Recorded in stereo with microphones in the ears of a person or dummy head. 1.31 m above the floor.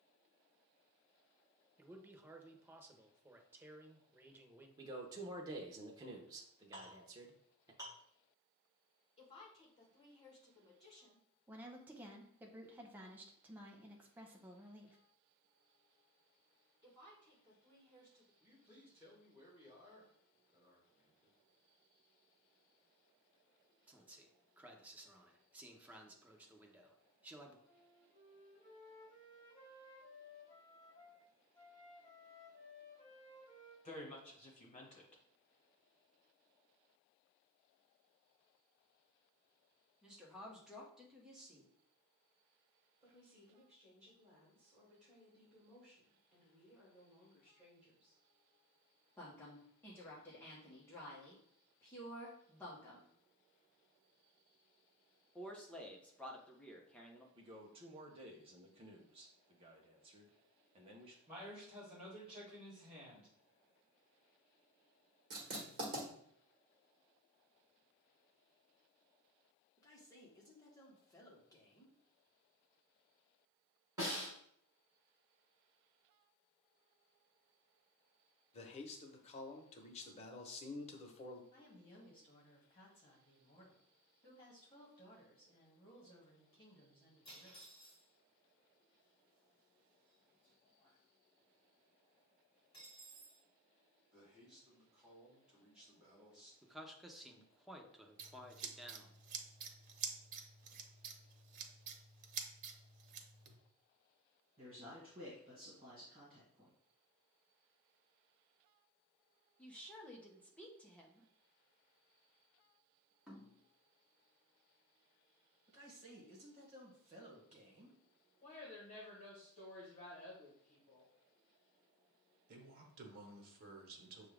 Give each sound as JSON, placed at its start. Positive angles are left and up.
{"t": 1.8, "sound": "a man speaking", "side_deg": -10, "distance_m": 0.7}
{"t": 4.8, "sound": "a man speaking", "side_deg": -20, "distance_m": 0.6}
{"t": 6.7, "sound": "a clink", "side_deg": -20, "distance_m": 3.0}
{"t": 9.2, "sound": "a woman speaking", "side_deg": 30, "distance_m": 1.3}
{"t": 11.5, "sound": "a woman speaking", "side_deg": -15, "distance_m": 0.5}
{"t": 16.8, "sound": "a woman speaking", "side_deg": 15, "distance_m": 3.0}
{"t": 18.4, "sound": "a man speaking", "side_deg": -15, "distance_m": 3.0}
{"t": 23.9, "sound": "a man speaking", "side_deg": -5, "distance_m": 0.6}
{"t": 27.7, "sound": "a flute", "side_deg": 15, "distance_m": 2.0}
{"t": 33.9, "sound": "a woman speaking", "side_deg": 35, "distance_m": 1.5}
{"t": 40.0, "sound": "a woman speaking", "side_deg": -10, "distance_m": 1.3}
{"t": 43.0, "sound": "a woman speaking", "side_deg": -10, "distance_m": 2.5}
{"t": 49.2, "sound": "a woman speaking", "side_deg": 10, "distance_m": 1.0}
{"t": 55.4, "sound": "a man speaking", "side_deg": 5, "distance_m": 0.9}
{"t": 57.4, "sound": "a man speaking", "side_deg": -30, "distance_m": 0.6}
{"t": 61.3, "sound": "a man speaking", "side_deg": -10, "distance_m": 2.5}
{"t": 65.3, "sound": "writing", "side_deg": -40, "distance_m": 1.2}
{"t": 69.8, "sound": "a man speaking", "side_deg": 15, "distance_m": 1.4}
{"t": 74.0, "sound": "a snare drum", "side_deg": -20, "distance_m": 1.9}
{"t": 78.5, "sound": "a man speaking", "side_deg": 40, "distance_m": 0.9}
{"t": 81.5, "sound": "a woman speaking", "side_deg": 25, "distance_m": 2.0}
{"t": 87.2, "sound": "cutlery clinking", "side_deg": 25, "distance_m": 2.0}
{"t": 94.1, "sound": "a man speaking", "side_deg": -10, "distance_m": 2.0}
{"t": 96.6, "sound": "a man speaking", "side_deg": 0, "distance_m": 0.6}
{"t": 98.2, "sound": "scissors", "side_deg": -40, "distance_m": 0.9}
{"t": 104.6, "sound": "a man speaking", "side_deg": -30, "distance_m": 1.8}
{"t": 109.6, "sound": "a woman speaking", "side_deg": 5, "distance_m": 0.8}
{"t": 113.3, "sound": "knocking", "side_deg": -5, "distance_m": 1.6}
{"t": 115.7, "sound": "a man speaking", "side_deg": -35, "distance_m": 1.5}
{"t": 118.4, "sound": "a woman speaking", "side_deg": 35, "distance_m": 1.3}
{"t": 122.5, "sound": "a man speaking", "side_deg": -45, "distance_m": 1.0}